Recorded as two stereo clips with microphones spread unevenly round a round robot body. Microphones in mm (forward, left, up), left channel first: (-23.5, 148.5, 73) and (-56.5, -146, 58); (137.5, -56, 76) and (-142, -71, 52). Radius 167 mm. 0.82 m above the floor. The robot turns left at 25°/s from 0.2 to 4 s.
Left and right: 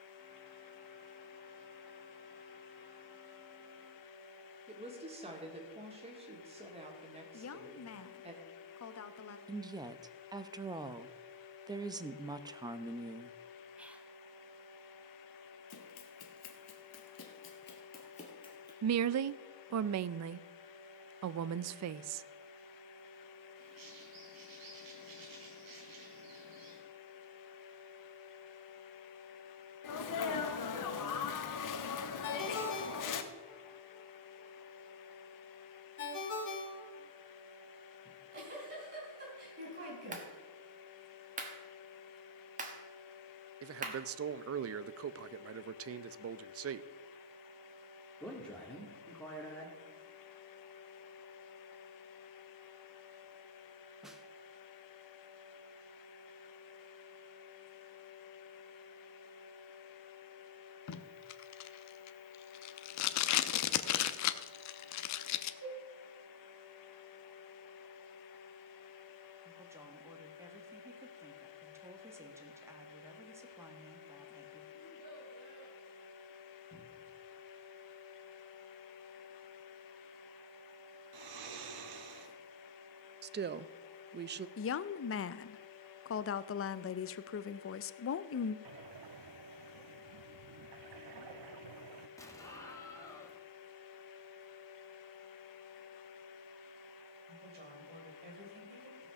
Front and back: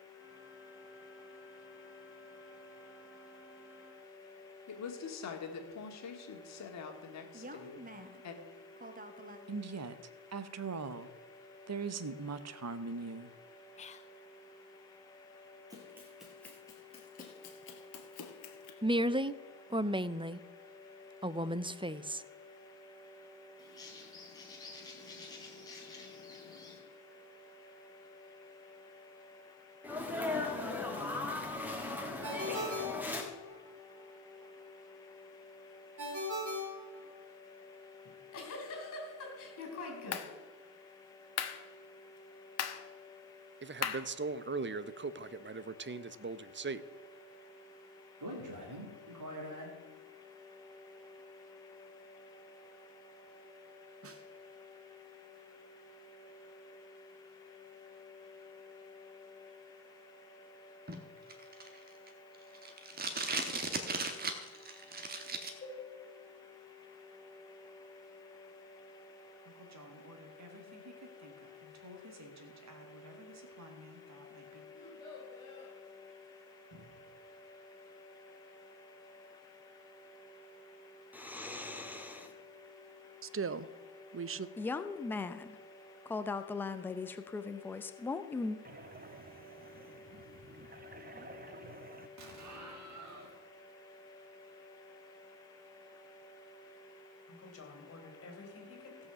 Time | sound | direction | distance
4.7 | a woman speaking | 25° right | 2.0 m
7.3 | a woman speaking | 125° left | 0.9 m
9.5 | a woman speaking | 170° right | 0.7 m
13.8 | whispering | 25° right | 0.6 m
15.7 | running footsteps | 100° left | 1.3 m
18.8 | a woman speaking | 110° right | 0.5 m
23.6 | a bird | 75° right | 3.5 m
29.8 | a sneeze | 100° left | 1.5 m
32.2 | a ringtone | 135° left | 2.5 m
38.0 | a giggle | 35° right | 3.5 m
40.1 | a clap | 30° right | 1.3 m
43.6 | a man speaking | 130° right | 0.6 m
48.2 | a man speaking | 170° left | 2.0 m
54.0 | a snare drum | straight behind | 1.1 m
60.9 | tape being pulled | 120° left | 0.6 m
65.6 | a cowbell | 65° right | 5.5 m
69.5 | a woman speaking | 175° right | 1.6 m
74.7 | a child speaking | 70° right | 4.5 m
76.7 | a cupboard door | 155° left | 3 m
81.1 | snoring | 90° right | 1.2 m
83.2 | a woman speaking | 145° right | 0.5 m
84.6 | a woman speaking | 90° left | 0.5 m
88.7 | breathing | 115° right | 0.6 m
92.2 | an explosion | 165° left | 1.6 m
97.3 | a woman speaking | 35° right | 3.5 m